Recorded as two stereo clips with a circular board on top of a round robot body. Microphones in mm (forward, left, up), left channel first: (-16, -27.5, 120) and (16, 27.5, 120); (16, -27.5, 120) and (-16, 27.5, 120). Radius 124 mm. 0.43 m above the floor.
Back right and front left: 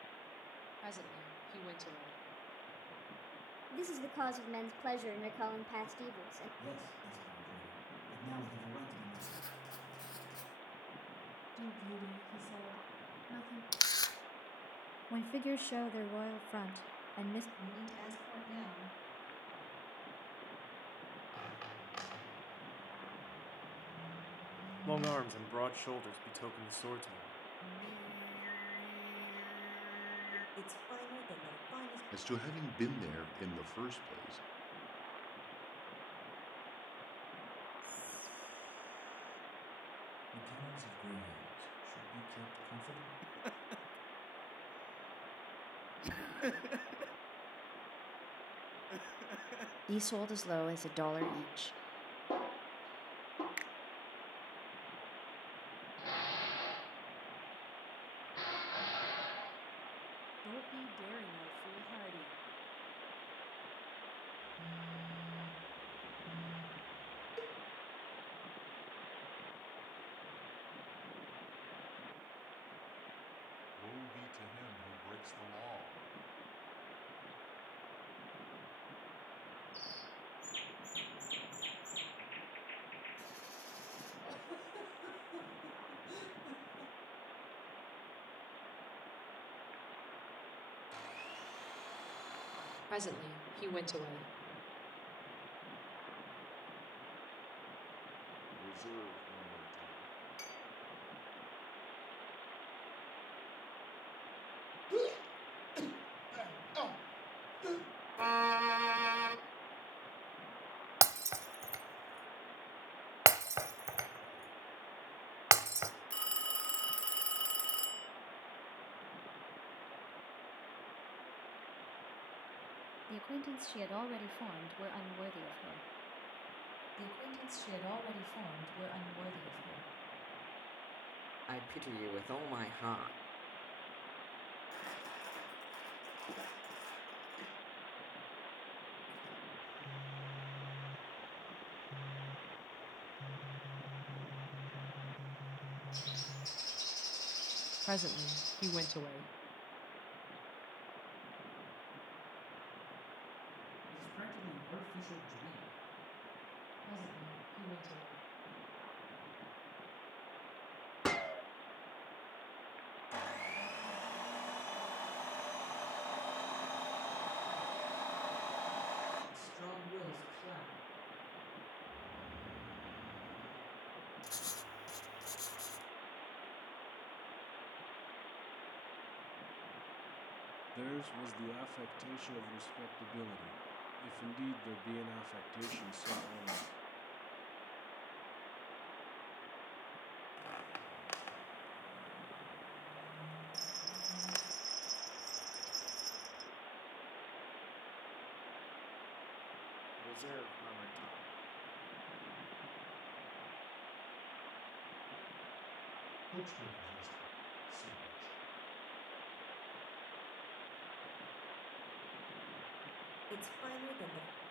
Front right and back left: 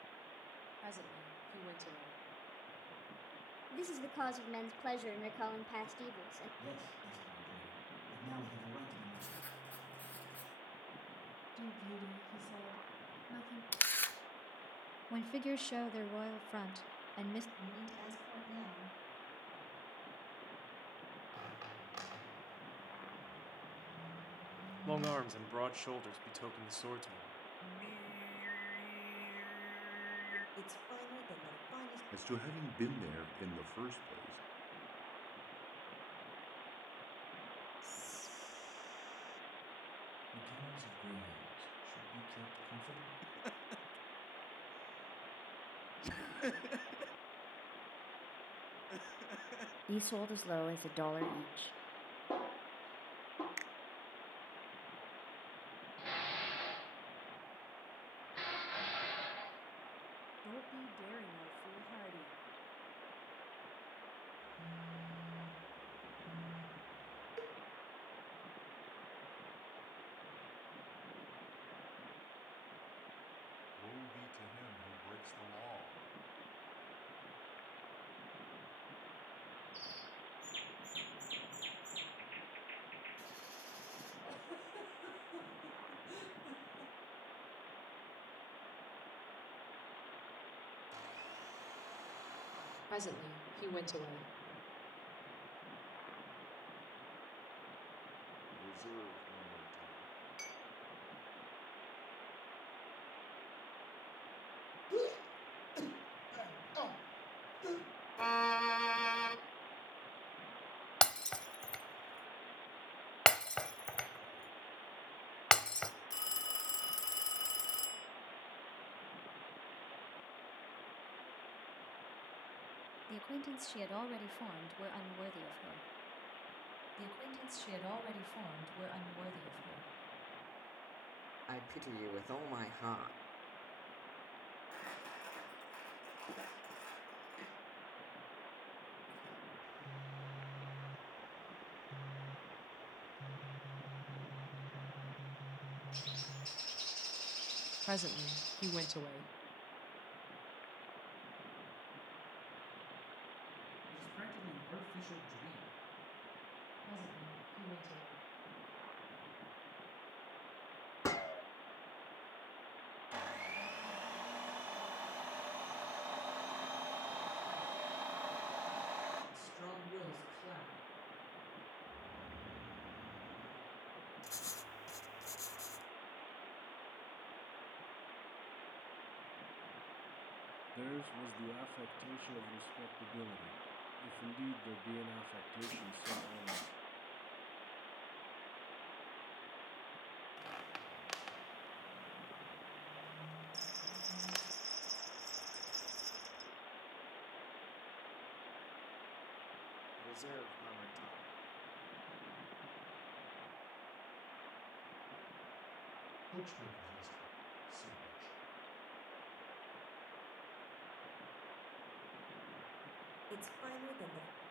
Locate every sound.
0.8 s a woman speaking: 165° left, 1.9 m
3.7 s a woman speaking: 10° left, 1.0 m
6.6 s a man speaking: 165° right, 6 m
9.1 s writing: 125° right, 2.5 m
11.6 s a woman speaking: 80° right, 4 m
13.7 s a camera shutter: 120° right, 1.1 m
15.1 s a woman speaking: 135° right, 0.9 m
17.6 s a woman speaking: 160° left, 4 m
21.3 s a squeak: 165° left, 8.5 m
24.9 s a man speaking: 165° right, 1.1 m
27.6 s singing: 115° right, 1.0 m
30.6 s a woman speaking: 70° right, 2.5 m
32.1 s a man speaking: 155° left, 1.1 m
37.8 s whispering: 30° left, 1.5 m
40.3 s a man speaking: 170° right, 3 m
43.2 s laughter: 10° left, 0.9 m
49.9 s a woman speaking: 45° right, 0.9 m
51.2 s a snare drum: 115° right, 9 m
53.6 s a finger snap: 115° left, 0.7 m
56.0 s dishes clattering: 140° right, 6 m
60.4 s a woman speaking: 30° right, 1.1 m
64.4 s a phone buzzing: 140° right, 9.5 m
67.4 s a cowbell: 145° left, 3 m
73.8 s a man speaking: 5° right, 1.8 m
79.7 s a bird: 175° right, 4 m
84.2 s a giggle: 110° right, 8.5 m
90.9 s a blender: 160° left, 3.5 m
92.9 s a woman speaking: 35° right, 2.0 m
98.5 s a man speaking: 95° right, 1.3 m
100.4 s a clink: 160° right, 5 m
104.9 s a shout: 40° right, 3.5 m
108.2 s a violin: 5° left, 1.5 m
111.0 s breaking glass: 15° left, 1.0 m
116.1 s a phone ringing: 50° right, 1.1 m
123.1 s a woman speaking: 20° left, 0.9 m
127.0 s a woman speaking: 150° right, 3 m
131.5 s a man speaking: 115° left, 1.2 m
134.7 s crumpling: 135° right, 8 m
139.6 s a phone buzzing: 160° right, 0.5 m
145.9 s a bird: 135° right, 6 m
147.9 s a woman speaking: 160° right, 0.8 m
153.9 s a man speaking: 145° right, 8 m
156.9 s a woman speaking: 105° right, 3 m
161.1 s a gunshot: 35° right, 1.2 m
163.1 s a blender: 175° right, 3.5 m
169.3 s a woman speaking: 95° right, 8 m
171.9 s snoring: 155° left, 0.8 m
174.2 s writing: 95° right, 0.6 m
180.8 s a man speaking: 130° left, 0.9 m
185.6 s chopping: 155° right, 9.5 m
190.4 s a squeak: 150° right, 1.0 m
193.5 s a bell: 75° left, 0.6 m
200.0 s a man speaking: 60° right, 1.9 m
206.3 s a man speaking: 155° right, 6.5 m
213.3 s a woman speaking: straight behind, 2.5 m